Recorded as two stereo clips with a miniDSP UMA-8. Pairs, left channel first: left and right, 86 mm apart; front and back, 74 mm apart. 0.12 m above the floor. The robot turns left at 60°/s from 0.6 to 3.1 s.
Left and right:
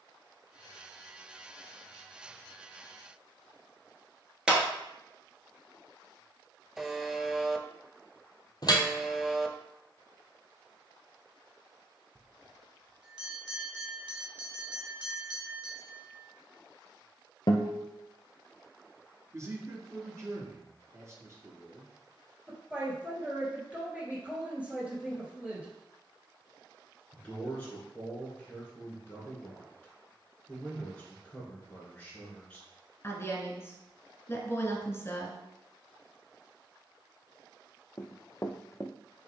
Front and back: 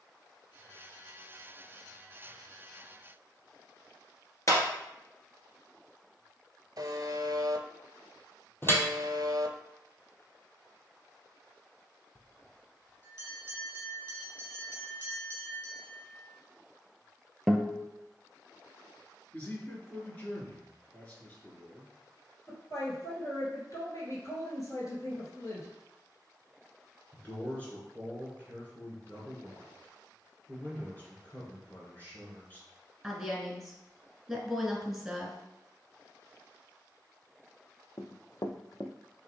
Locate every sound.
4.5 s a clap: 15° right, 1.4 m
6.8 s a buzzer: 175° right, 0.5 m
8.6 s dripping: 55° left, 0.9 m
12.2 s a bell: 150° right, 1.3 m
17.5 s a guitar: 95° left, 0.6 m
19.3 s a man speaking: 60° right, 1.6 m
22.5 s a woman speaking: 20° right, 2.5 m
27.1 s a man speaking: 35° left, 1.9 m
33.0 s a woman speaking: 95° left, 1.1 m
38.0 s running footsteps: 35° left, 0.5 m